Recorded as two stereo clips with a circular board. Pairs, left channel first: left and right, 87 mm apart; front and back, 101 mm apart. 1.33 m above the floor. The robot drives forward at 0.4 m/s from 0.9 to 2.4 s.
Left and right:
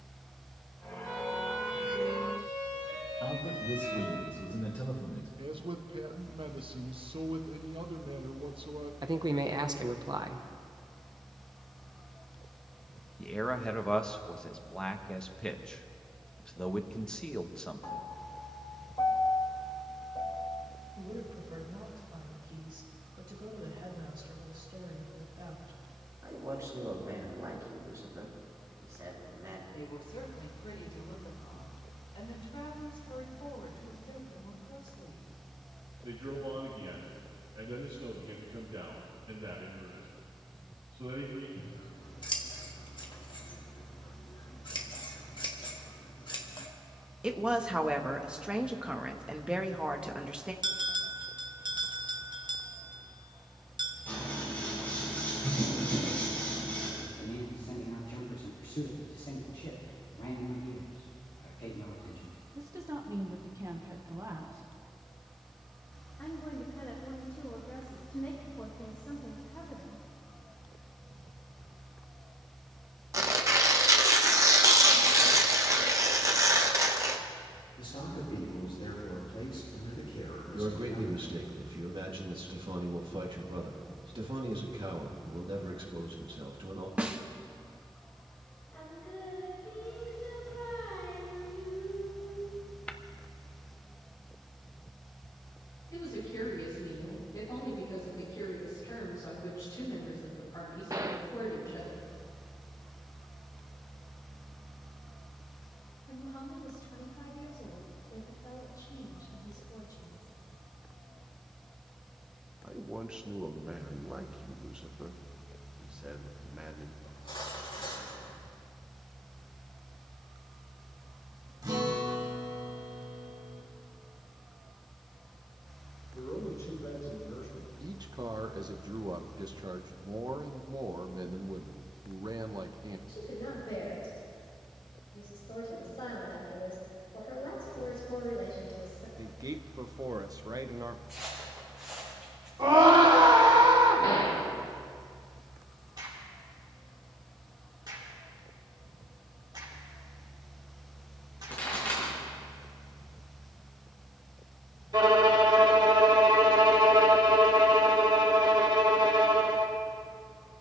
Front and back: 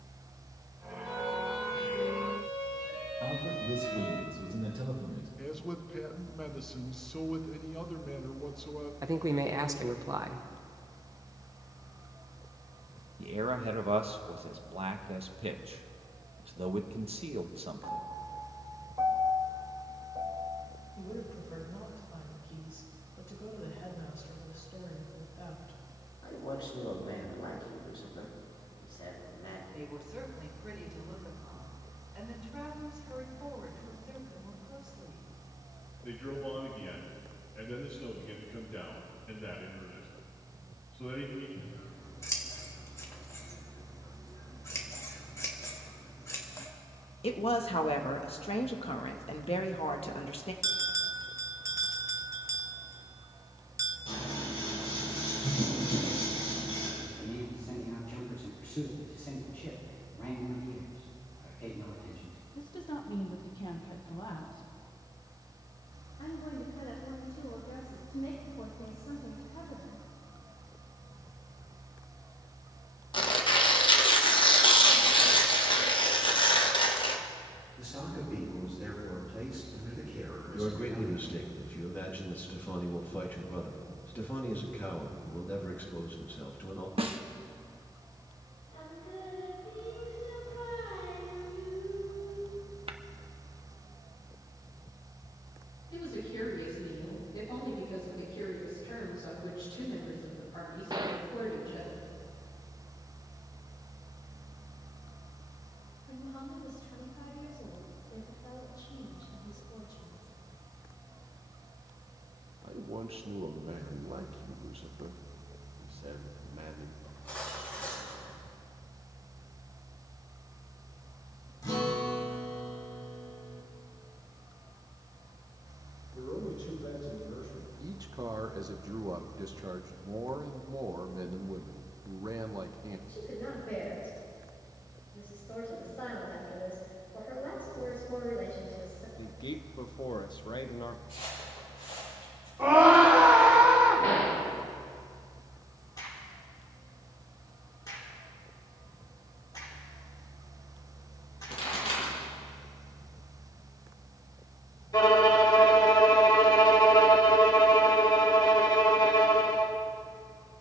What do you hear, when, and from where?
1.0 s a violin: 15° right, 7 m
3.2 s a man speaking: 140° left, 2 m
5.4 s a man speaking: 85° right, 1.2 m
9.0 s a man speaking: 125° right, 1.0 m
13.2 s a man speaking: 170° left, 1.1 m
17.8 s a piano: 125° left, 2.5 m
21.0 s a woman speaking: 60° right, 3.5 m
26.2 s a man speaking: 35° right, 5 m
29.7 s a woman speaking: 95° left, 4.5 m
36.0 s a man speaking: 70° right, 3 m
41.6 s scissors: 65° left, 1.7 m
47.2 s a woman speaking: 10° right, 1.4 m
50.6 s a bell: 120° right, 1.0 m
54.1 s scissors: 20° left, 8 m
57.0 s a man speaking: 70° left, 2.5 m
62.5 s a woman speaking: 40° right, 1.4 m
66.2 s a woman speaking: 30° left, 2 m
73.1 s tearing paper: 35° right, 1.2 m
77.8 s a man speaking: 95° left, 7 m
80.5 s a man speaking: 70° right, 2.5 m
87.0 s a snare drum: 165° right, 1.2 m
88.7 s singing: 20° left, 5 m
92.9 s tapping: 165° left, 0.8 m
95.9 s a woman speaking: 45° left, 8.5 m
100.9 s a gunshot: 135° right, 0.8 m
106.1 s a woman speaking: 45° left, 4.5 m
112.6 s a man speaking: 170° right, 1.0 m
117.0 s cutlery clinking: 75° left, 8 m
121.6 s a guitar: 50° right, 3 m
126.1 s a man speaking: 40° left, 6 m
127.8 s a man speaking: 125° right, 1.1 m
133.1 s a woman speaking: 70° left, 5.5 m
139.2 s a man speaking: 40° right, 0.9 m
141.1 s footsteps: 5° right, 7.5 m; by 142.5 s 10° right, 6 m
142.6 s a scream: 115° right, 3.5 m
144.0 s a gunshot: 65° left, 4.5 m
146.0 s a crack: 50° right, 4.5 m
151.5 s a pop: 25° left, 6 m
154.9 s a violin: 50° right, 1.6 m